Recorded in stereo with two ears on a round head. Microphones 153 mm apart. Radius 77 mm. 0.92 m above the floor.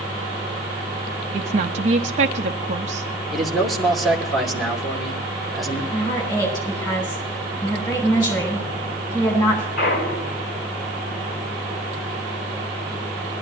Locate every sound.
1.3 s a woman speaking: 40° right (ahead or behind), 0.8 m
3.3 s a man speaking: centre (ahead or behind), 2.5 m
5.9 s a woman speaking: 25° left (ahead or behind), 8 m
9.8 s a clunk: 60° left (ahead or behind), 4 m